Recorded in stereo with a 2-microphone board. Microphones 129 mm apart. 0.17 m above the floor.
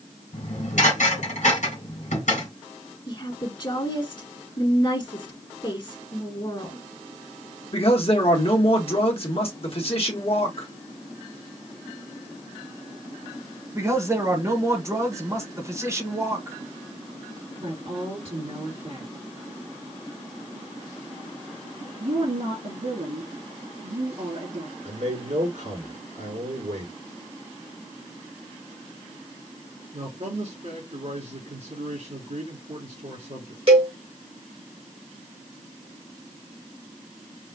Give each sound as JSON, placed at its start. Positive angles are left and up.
{"t": 0.3, "sound": "dishes clattering", "side_deg": 65, "distance_m": 2.0}
{"t": 3.1, "sound": "a woman speaking", "side_deg": 35, "distance_m": 2.0}
{"t": 7.7, "sound": "a man speaking", "side_deg": 50, "distance_m": 1.9}
{"t": 13.7, "sound": "a man speaking", "side_deg": -20, "distance_m": 1.3}
{"t": 17.6, "sound": "a woman speaking", "side_deg": -50, "distance_m": 2.5}
{"t": 22.0, "sound": "a woman speaking", "side_deg": -70, "distance_m": 3.5}
{"t": 24.9, "sound": "a man speaking", "side_deg": -70, "distance_m": 4.0}
{"t": 29.9, "sound": "a man speaking", "side_deg": -65, "distance_m": 3.5}
{"t": 33.7, "sound": "a cowbell", "side_deg": -45, "distance_m": 3.0}